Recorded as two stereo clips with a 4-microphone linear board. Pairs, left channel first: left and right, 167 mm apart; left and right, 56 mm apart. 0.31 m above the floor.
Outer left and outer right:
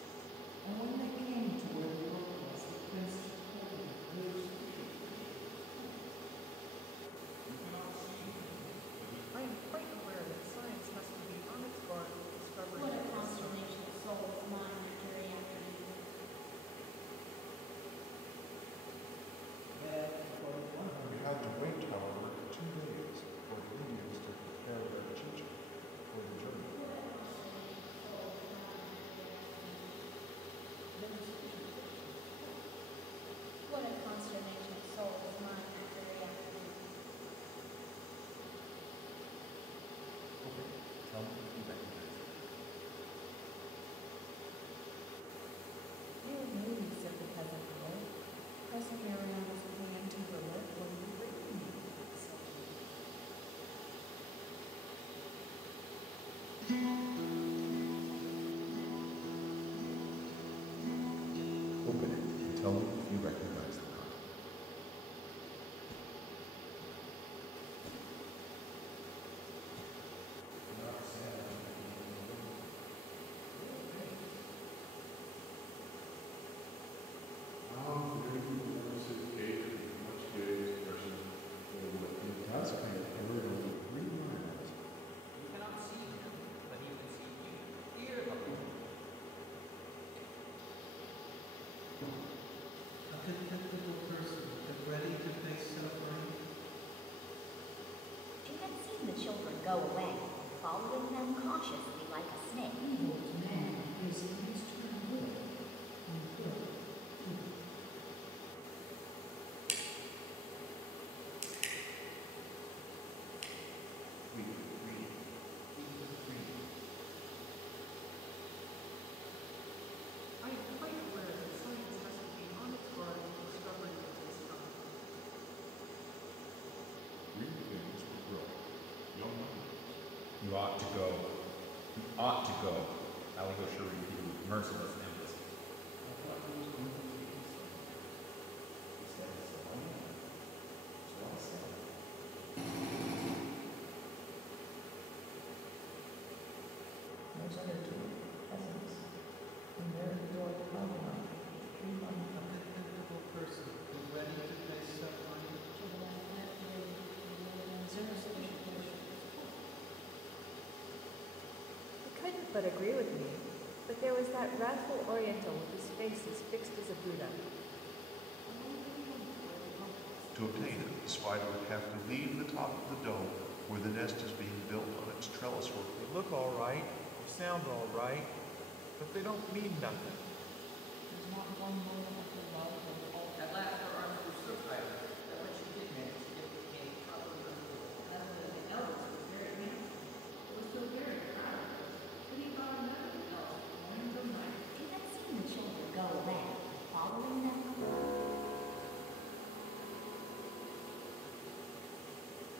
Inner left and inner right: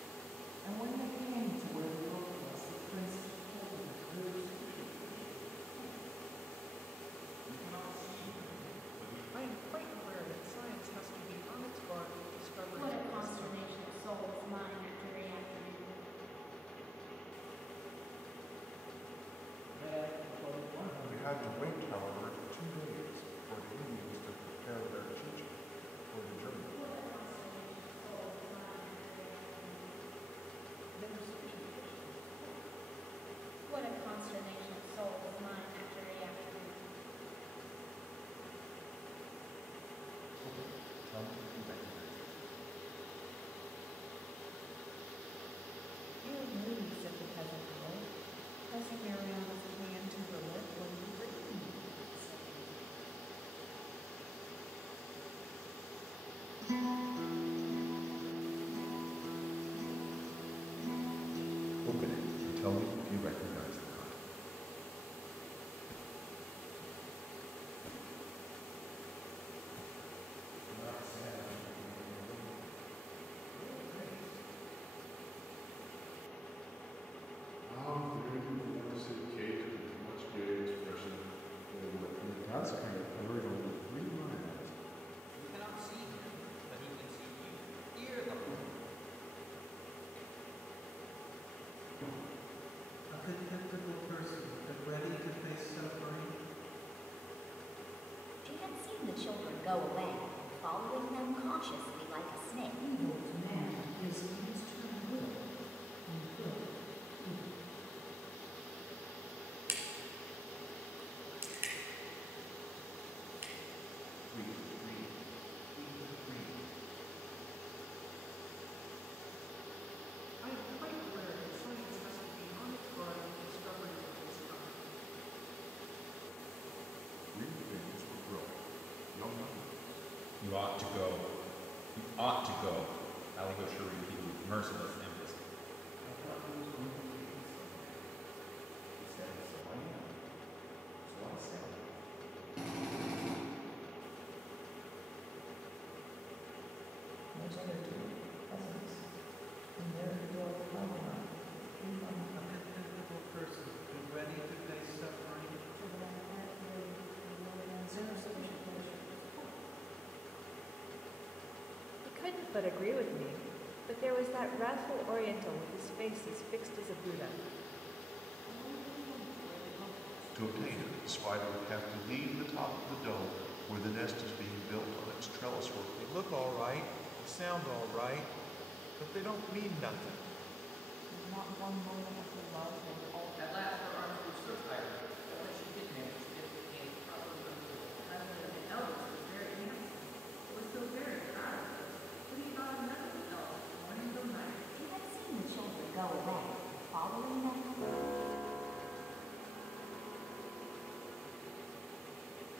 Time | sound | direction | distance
0.6 | a woman speaking | 50° right (ahead or behind) | 1.7 m
4.1 | a man speaking | 40° right (ahead or behind) | 5 m
7.5 | a man speaking | 50° right (ahead or behind) | 3 m
9.3 | a woman speaking | 15° right (ahead or behind) | 1.3 m
12.8 | a woman speaking | 35° right (ahead or behind) | 2.5 m
19.8 | a man speaking | 45° right (ahead or behind) | 2.0 m
21.1 | a man speaking | 45° left (ahead or behind) | 1.3 m
26.7 | a woman speaking | 50° left (ahead or behind) | 4.5 m
31.0 | a man speaking | 25° left (ahead or behind) | 1.3 m
33.7 | a woman speaking | 25° right (ahead or behind) | 1.7 m
40.4 | a man speaking | 15° right (ahead or behind) | 2.0 m
46.2 | a woman speaking | 25° right (ahead or behind) | 1.4 m
50.7 | a woman speaking | 25° left (ahead or behind) | 1.6 m
56.6 | a guitar | 75° right (ahead or behind) | 1.5 m
61.9 | a man speaking | 25° right (ahead or behind) | 1.3 m
65.9 | a whoosh | 35° left (ahead or behind) | 1.6 m
70.7 | a man speaking | 55° left (ahead or behind) | 4 m
77.7 | a man speaking | 15° left (ahead or behind) | 4.5 m
82.2 | a man speaking | 55° left (ahead or behind) | 1.9 m
85.4 | a man speaking | 15° right (ahead or behind) | 2.5 m
88.5 | a cupboard door | 30° left (ahead or behind) | 3.5 m
93.1 | a man speaking | 75° left (ahead or behind) | 3.5 m
98.5 | a woman speaking | 5° left (ahead or behind) | 1.7 m
102.8 | a woman speaking | 60° left (ahead or behind) | 4 m
109.7 | a crack | 45° right (ahead or behind) | 1.8 m
114.3 | a man speaking | 65° left (ahead or behind) | 4.5 m
120.4 | a woman speaking | 15° right (ahead or behind) | 3.5 m
127.3 | a man speaking | 55° right (ahead or behind) | 1.9 m
130.4 | a man speaking | 15° right (ahead or behind) | 1.1 m
136.0 | a man speaking | 40° right (ahead or behind) | 5 m
142.6 | a drill | 15° right (ahead or behind) | 4.5 m
147.3 | a woman speaking | centre (ahead or behind) | 1.6 m
152.3 | a man speaking | 30° right (ahead or behind) | 1.9 m
155.8 | a woman speaking | 55° right (ahead or behind) | 1.8 m
157.9 | a man speaking | 60° right (ahead or behind) | 1.8 m
162.1 | a woman speaking | 15° right (ahead or behind) | 0.8 m
168.5 | a woman speaking | 20° right (ahead or behind) | 2.5 m
170.3 | a man speaking | 5° right (ahead or behind) | 1.5 m
176.0 | a man speaking | 10° right (ahead or behind) | 0.8 m
181.1 | a woman speaking | 50° right (ahead or behind) | 1.5 m
183.4 | a man speaking | 15° left (ahead or behind) | 3.5 m
188.0 | a woman speaking | 40° left (ahead or behind) | 4 m
194.8 | a woman speaking | 60° right (ahead or behind) | 2.0 m
197.8 | a piano | 80° left | 3.5 m